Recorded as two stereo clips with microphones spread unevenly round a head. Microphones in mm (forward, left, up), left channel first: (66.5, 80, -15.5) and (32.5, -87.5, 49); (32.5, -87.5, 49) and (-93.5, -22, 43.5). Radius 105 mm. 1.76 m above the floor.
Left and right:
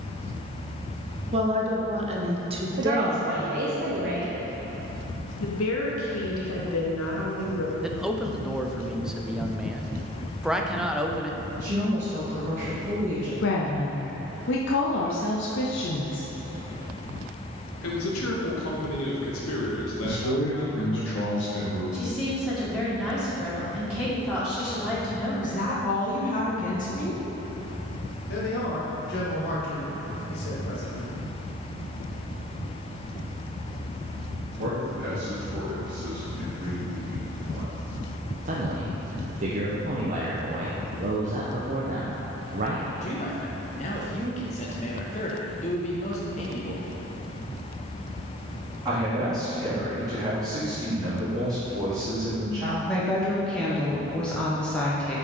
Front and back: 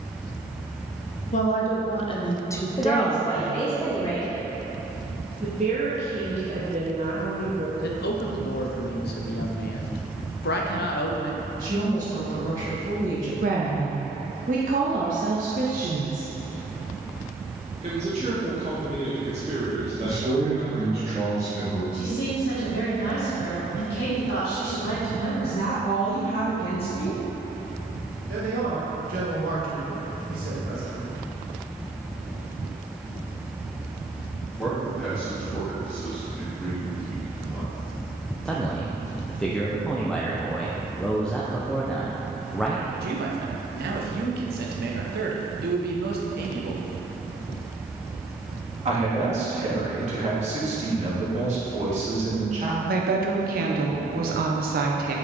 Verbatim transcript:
Well, I don't want any today. The barricade had been not only ripped, then open the door for me, said the young man. For I cannot open it. She almost felt the rush of foliage. Brethren, we call ourselves Christians. It was a cheerful company of conspirators that escorted Prince Charles Edward. She seemed such a very nice girl, and Katie thought she should like to know. Is that all you have against me? There they are, General Marjorie, he said presently. Mark the passage for emphasis and agree with you. Suddenly, the figure of the Pony Rider boy rose up before them. Right? Do, my friend. Now, if you would consent to make our third, it would be most amiable. I have asked Harry to have sixteen of the best voices in the chapel. My bedroom candle was on the side table.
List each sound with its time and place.
1.3 s a woman speaking: 60° right, 1.7 m; by 3.8 s 170° left, 1.0 m
2.8 s a woman speaking: 90° right, 1.2 m
5.4 s a woman speaking: 90° left, 1.1 m
7.8 s a man speaking: 20° right, 1.0 m
11.6 s a woman speaking: 150° right, 3 m
13.4 s a woman speaking: 105° left, 0.7 m
17.8 s a man speaking: 90° left, 1.7 m
20.0 s a man speaking: 80° left, 2.5 m
21.9 s a woman speaking: 5° right, 2.5 m
25.4 s a woman speaking: 35° left, 2 m
28.3 s a man speaking: 115° left, 1.6 m
34.6 s a man speaking: 110° right, 2.5 m
38.5 s a man speaking: 110° right, 0.9 m
42.9 s a man speaking: 145° left, 1.2 m
48.9 s a man speaking: 170° right, 2.5 m
52.9 s a woman speaking: 165° left, 1.4 m